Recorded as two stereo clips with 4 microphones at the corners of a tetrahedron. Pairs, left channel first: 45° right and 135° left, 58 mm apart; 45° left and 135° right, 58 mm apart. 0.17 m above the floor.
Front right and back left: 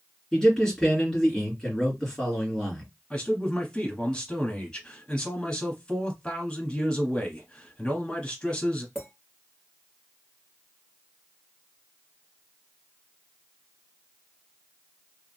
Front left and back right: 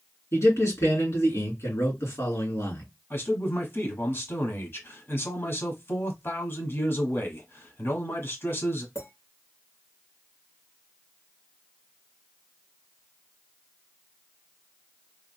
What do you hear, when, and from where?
0.3 s a man speaking: 35° left, 2.5 m
3.1 s a man speaking: 25° left, 1.5 m
8.9 s a clink: 50° left, 2 m